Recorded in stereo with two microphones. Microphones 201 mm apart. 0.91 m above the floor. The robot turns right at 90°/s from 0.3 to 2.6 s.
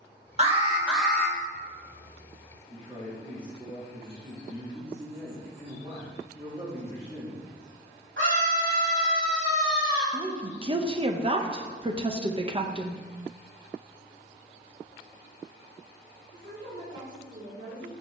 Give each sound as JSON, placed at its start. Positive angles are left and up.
{"t": 0.4, "sound": "an alarm", "azimuth_deg": -55, "distance_m": 1.4}
{"t": 2.7, "sound": "a man speaking", "side_deg": -35, "distance_m": 3.5}
{"t": 8.2, "sound": "a scream", "side_deg": -70, "distance_m": 1.9}
{"t": 10.1, "sound": "a woman speaking", "side_deg": -30, "distance_m": 0.8}
{"t": 16.3, "sound": "a woman speaking", "side_deg": -65, "distance_m": 3.0}